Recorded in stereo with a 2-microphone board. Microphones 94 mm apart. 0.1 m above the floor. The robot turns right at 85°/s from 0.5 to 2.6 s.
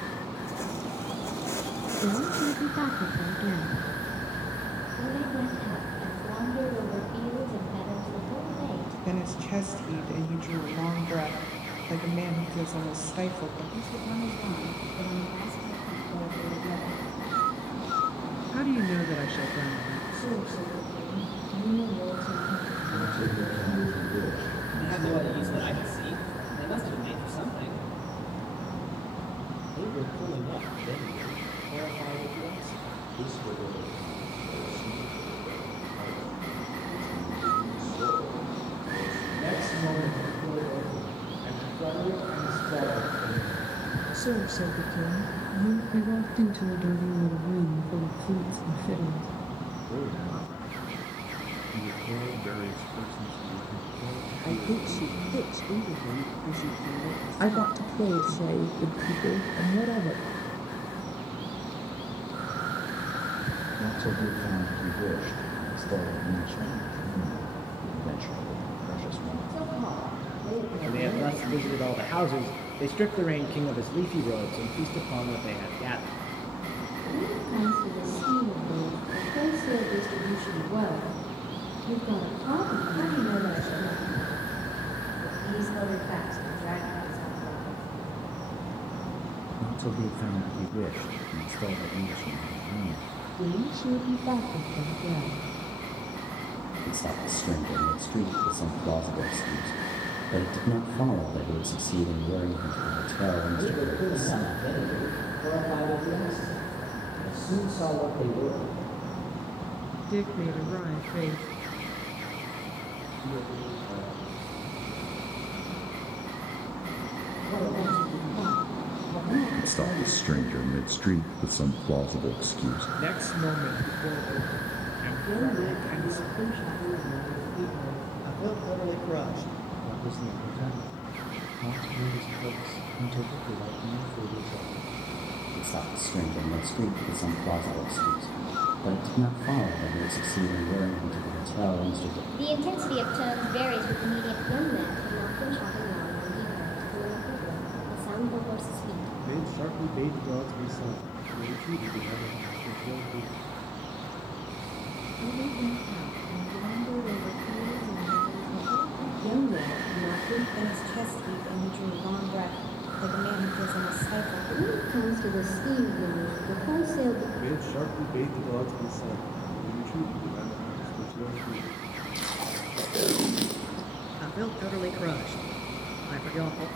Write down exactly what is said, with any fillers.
Don't use the saxophone again. Willie went up and wandered over fields and meadows the whole way. Then his chest heaved and he drew a long breath, like a man who feels almost stifled. But he stood on his own, and he asked the people over the river. How do you know that I shall drown him? Sure, said the king. You know wolves are hunting. I'll take your time with the bush. They have no other use that I can see. They must have been made for something. They were pulling up, then terrified at once. This was a next moment, the door opened, and Frederick and his father came. Sir, said the king, you I walked into a dirty little room full of flutes and fiddles. Oh, you recall various persons you recall? I think she pitched into him as you call it. I got to play it, say, with people, and whatever. Lots of your time to be wished, instead of mentioning eventually precious one. So hard. When they at last visited all the houses, they stripped the Rain King of his leafy robes and feasted upon what they had gathered. When it comes to the scheme of things, the wholesale distribution of wealth, you've got a problem. How do you know that I should not? These other facts will drag us out of life. Not till we found what we wished, and installed the Englishman in his room. We should be back with them again. He stopped the stranger in mid-street with some plausible excuse, but it did not follow that he would succeed in luring him to the hotel when Mister Gray was seen. Horrified at the accident, and soon saw what they were. Dick made a wry face. He stopped the stranger in mid-street with some plausible excuse. Next moment, the door opened, and Frederick and his father I felt utterly crushed. What was the other? Not to hear his voice, interpreted like no further trouble. He stopped the stranger in mid-street with some plausible excuse, but it did not follow that he would succeed in luring him to the hotel and Mister Gray. The intensity of tones varies with the medium. Young men came often chopping along when he heard, pulling up the door, the sound of a horse's feet. Then sharply bade the dogs be silent. They retreated together after twelve weeks. Willie went out and wandered over fields and meadows the whole day. Young men came often, and his chest heaved and he drew a long breath, like a man who feels almost stifled. When it comes to the scheme of the wholesale... Then sharply bade the dogs be silent. They retreated together after twelve weeks. I felt utterly crushed. I forgot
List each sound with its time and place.
2.0 s a woman speaking: 20° left (ahead or behind), 1.1 m; by 4.9 s 15° left (ahead or behind), 1.1 m
5.0 s a woman speaking: 10° right (ahead or behind), 4 m
9.0 s a woman speaking: 10° right (ahead or behind), 2 m
13.7 s a woman speaking: 65° left (ahead or behind), 5 m
18.5 s a woman speaking: 10° left (ahead or behind), 1.2 m
20.1 s a woman speaking: 15° left (ahead or behind), 7 m
22.9 s a man speaking: 80° right, 9.5 m
24.8 s a man speaking: 70° left (ahead or behind), 7 m
29.8 s a man speaking: 20° right (ahead or behind), 2 m
33.2 s a man speaking: 70° right (ahead or behind), 7 m
39.4 s a man speaking: 40° right (ahead or behind), 5.5 m
44.1 s a woman speaking: 40° right (ahead or behind), 1.9 m
45.9 s a woman speaking: 15° right (ahead or behind), 1.4 m
49.9 s a man speaking: 15° right (ahead or behind), 1.3 m
54.4 s a woman speaking: 30° left (ahead or behind), 1.2 m
57.4 s a woman speaking: 35° left (ahead or behind), 1.2 m
63.8 s a man speaking: 15° right (ahead or behind), 4 m
69.5 s a woman speaking: 40° right (ahead or behind), 4 m
70.9 s a man speaking: 15° left (ahead or behind), 1.6 m
77.0 s a woman speaking: 70° right (ahead or behind), 5 m
83.0 s a woman speaking: 35° left (ahead or behind), 7 m
89.6 s a man speaking: 20° left (ahead or behind), 1.7 m
93.4 s a woman speaking: 40° right (ahead or behind), 3.5 m
96.8 s a man speaking: 55° left (ahead or behind), 2.5 m
103.6 s a man speaking: 55° left (ahead or behind), 5.5 m
110.1 s a woman speaking: 10° left (ahead or behind), 1.1 m
113.2 s a man speaking: 45° right (ahead or behind), 9 m
117.5 s a woman speaking: 70° left (ahead or behind), 7.5 m
119.5 s a man speaking: 20° left (ahead or behind), 1.2 m
123.0 s a man speaking: 25° right (ahead or behind), 1.7 m
125.2 s a woman speaking: 20° left (ahead or behind), 2.5 m
128.2 s a man speaking: 40° left (ahead or behind), 2.5 m
129.8 s a man speaking: 70° right (ahead or behind), 3 m
135.6 s a man speaking: 55° left (ahead or behind), 2.5 m
142.3 s a woman speaking: 10° right (ahead or behind), 2.5 m
144.5 s a woman speaking: 50° right (ahead or behind), 3.5 m
149.2 s a man speaking: 40° right (ahead or behind), 1.6 m
155.2 s a woman speaking: centre (ahead or behind), 1.3 m
159.2 s a woman speaking: 55° right (ahead or behind), 2.5 m
160.6 s a woman speaking: 60° right (ahead or behind), 2.5 m
164.5 s a woman speaking: 45° right (ahead or behind), 5 m
167.3 s a man speaking: 30° left (ahead or behind), 3 m
172.2 s tape being pulled: 10° right (ahead or behind), 2.5 m
174.2 s a man speaking: 5° right (ahead or behind), 1.2 m